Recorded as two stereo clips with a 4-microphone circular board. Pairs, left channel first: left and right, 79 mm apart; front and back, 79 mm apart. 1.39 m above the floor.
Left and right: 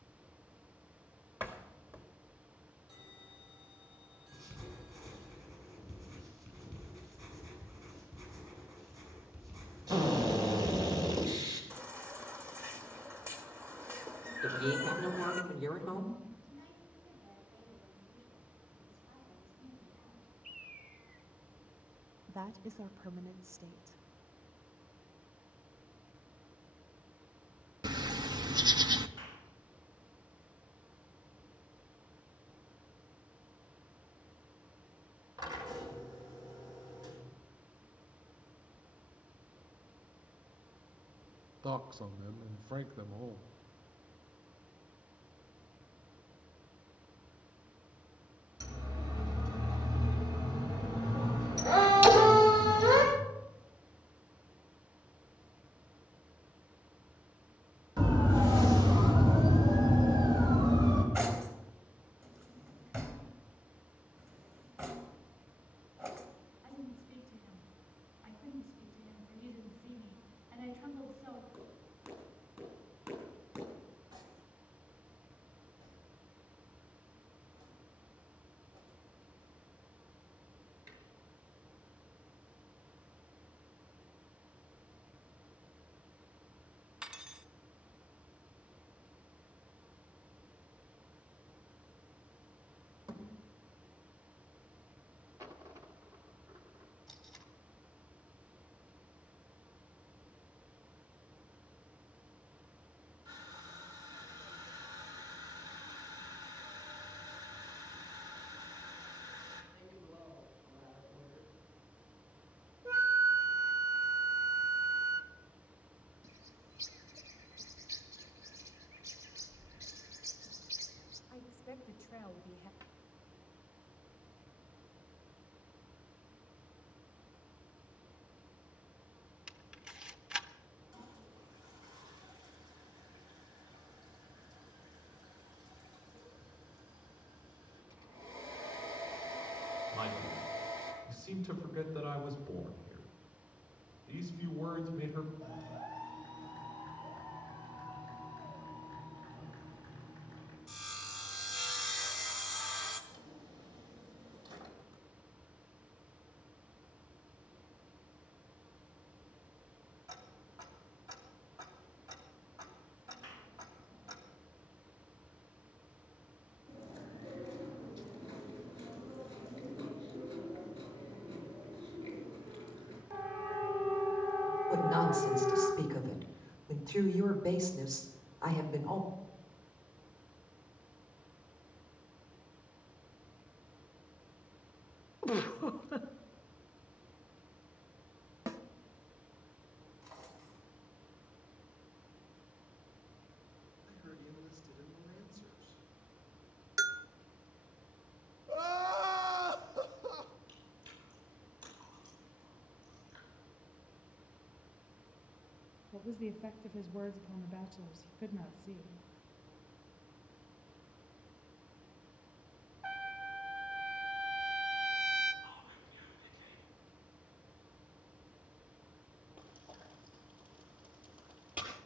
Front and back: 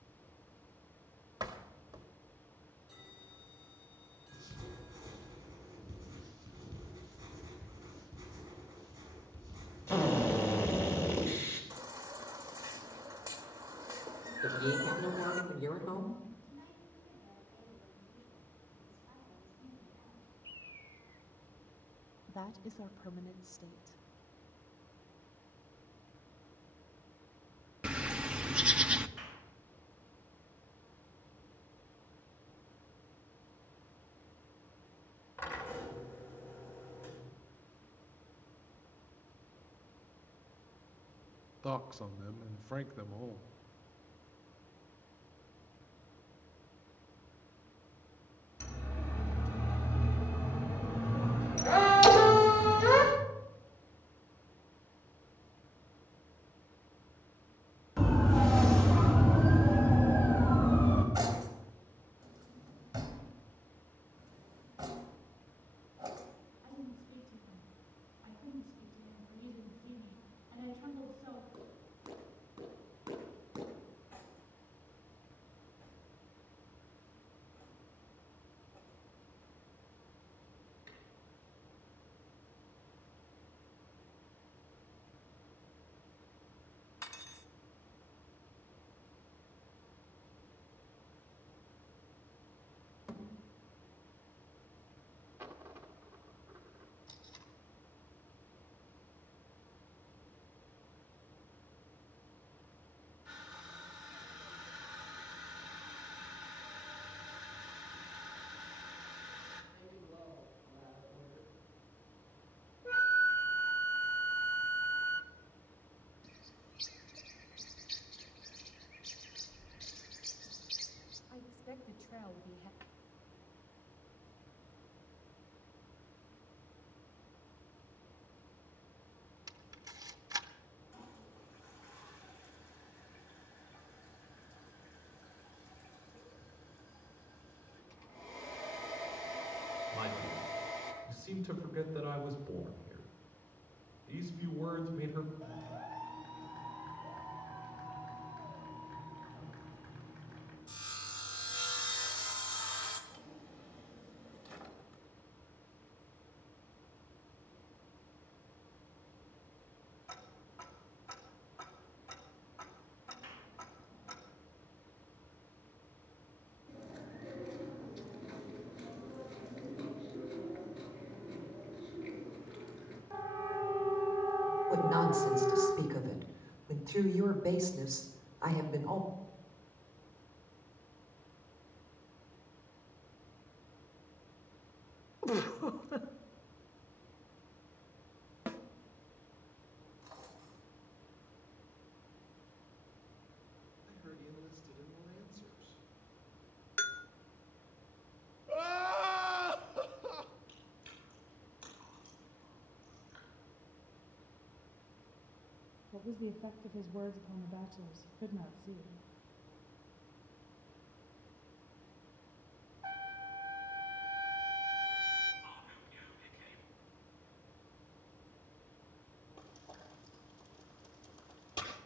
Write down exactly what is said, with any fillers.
Tự nhiên bạn nấu ngon cho mình với không? It might feel like overwhelming people because fireworks can be loud. That is our permanent state. Talks on them and frank them home. I didn't speak to him. I couldn't speak to him, for you didn't see me, and I trembled so. Hanging low, Aladdin ordered. I expect the trail will be he- My dear, you seem to forget that I was born here. These few words made her... What nonsense to speak of it, when through your baseness I have been all. I heard he enlisted in the Lancers. What was the effect of his words upon the bachelors? He could not see.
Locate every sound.
1.4 s a door slam: 150° right, 1.6 m
2.9 s a bell: 95° right, 9.5 m
4.3 s writing: 135° right, 8.5 m
9.9 s a drill: 55° right, 4 m
11.7 s a baby crying: 140° right, 2.5 m
14.4 s a man speaking: straight ahead, 4.5 m
16.4 s a woman speaking: 125° right, 9.5 m
20.4 s a bird: 5° right, 1.2 m
22.3 s a woman speaking: 35° right, 0.6 m
27.8 s a bird: 105° right, 0.7 m
29.2 s a clap: 100° right, 6 m
35.4 s a drill: 60° right, 6 m
41.6 s a man speaking: 100° right, 0.8 m
48.6 s a siren: 55° right, 5 m
52.0 s a splash: 25° right, 6 m
58.0 s a siren: 90° right, 3.5 m; by 61.0 s 60° right, 4 m
61.1 s cutlery clinking: 145° right, 4 m
66.6 s a woman speaking: 150° right, 7 m
71.5 s a clap: 145° right, 9 m
74.1 s cutlery clinking: 65° right, 3.5 m
80.9 s a snare drum: 135° right, 6 m
87.0 s cutlery clinking: 15° right, 0.8 m
93.1 s a thud: 95° right, 3 m
95.4 s a dropped coin: 125° right, 1.9 m
97.1 s tape being pulled: 5° left, 3 m
103.2 s crushing: 105° right, 3.5 m
109.7 s a woman speaking: 135° right, 9 m
112.8 s a flute: 50° right, 0.7 m
116.2 s a bird: 80° right, 1.4 m
121.3 s a woman speaking: 30° left, 1.4 m
122.8 s a cupboard door: 130° right, 1.3 m
129.5 s a camera shutter: 165° right, 0.7 m
130.9 s a toilet flushing: 55° right, 7.5 m
137.9 s a hair dryer: 45° right, 10 m
139.9 s a man speaking: 120° right, 5.5 m
145.4 s a clap: 105° right, 8 m
150.7 s sawing: straight ahead, 3.5 m
153.1 s a drawer: 75° right, 3.5 m
160.1 s ticking: 50° right, 3 m
163.2 s a clap: 125° right, 6 m
166.7 s chewing: 100° right, 6.5 m
173.1 s a siren: 130° right, 6.5 m; by 175.7 s 135° right, 7.5 m
174.7 s a woman speaking: 125° right, 4.5 m
185.2 s a giggle: 30° left, 0.7 m
188.5 s a snare drum: 125° right, 0.9 m
190.0 s a drawer: 135° right, 5.5 m
193.8 s a man speaking: 115° right, 3.5 m
196.8 s a bell: 60° right, 0.5 m
198.5 s crying: 110° right, 0.7 m
200.5 s chewing: 110° right, 9.5 m
205.9 s a woman speaking: 170° right, 2 m
212.8 s a trumpet: 150° right, 3 m
215.4 s whispering: 70° right, 6 m
219.4 s frying: 20° right, 6 m